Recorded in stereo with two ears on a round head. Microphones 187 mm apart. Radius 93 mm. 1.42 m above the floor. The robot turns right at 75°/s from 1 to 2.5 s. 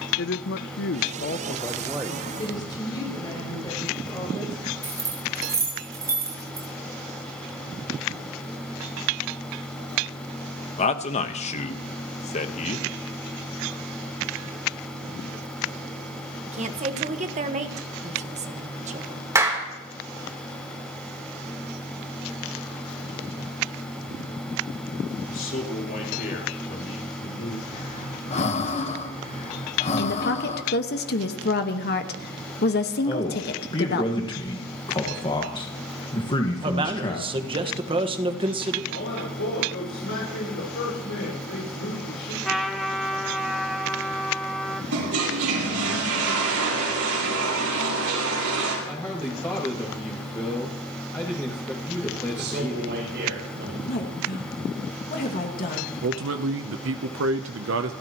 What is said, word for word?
It is much used also by the white. It is to you that I am indebted for all this. That's a nice shoe, said he. Can't say till we get there, mate. Silver and white hair. In the pocket closest to his throbbing heart was a single oh, ticket. Be a brother to me, called the fox, and free me from this trap. Suggest a person of consideration. Thought it of you, Bill. I didn't expect you to play the silver white hair. What? What have I done? Ultimately, the people prayed to the goddess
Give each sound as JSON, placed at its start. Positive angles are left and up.
{"t": 0.2, "sound": "a woman speaking", "azimuth_deg": 115, "distance_m": 0.6}
{"t": 2.4, "sound": "a woman speaking", "side_deg": 30, "distance_m": 7.5}
{"t": 4.8, "sound": "keys jangling", "side_deg": -15, "distance_m": 5.5}
{"t": 10.8, "sound": "a man speaking", "side_deg": 35, "distance_m": 1.2}
{"t": 16.5, "sound": "a woman speaking", "side_deg": -35, "distance_m": 1.4}
{"t": 19.4, "sound": "a clap", "side_deg": -15, "distance_m": 3.5}
{"t": 25.3, "sound": "a man speaking", "side_deg": 45, "distance_m": 3.5}
{"t": 27.7, "sound": "breathing", "side_deg": 35, "distance_m": 1.3}
{"t": 30.0, "sound": "a woman speaking", "side_deg": 50, "distance_m": 1.4}
{"t": 33.1, "sound": "a man speaking", "side_deg": 25, "distance_m": 1.7}
{"t": 36.6, "sound": "a man speaking", "side_deg": -25, "distance_m": 1.5}
{"t": 38.9, "sound": "a man speaking", "side_deg": 65, "distance_m": 4.0}
{"t": 42.4, "sound": "a trumpet", "side_deg": 0, "distance_m": 1.6}
{"t": 44.9, "sound": "a toilet flushing", "side_deg": -85, "distance_m": 8.5}
{"t": 48.9, "sound": "a man speaking", "side_deg": 15, "distance_m": 2.5}
{"t": 52.3, "sound": "a man speaking", "side_deg": -55, "distance_m": 9.0}
{"t": 53.9, "sound": "a woman speaking", "side_deg": 45, "distance_m": 2.0}
{"t": 56.0, "sound": "a man speaking", "side_deg": -65, "distance_m": 0.8}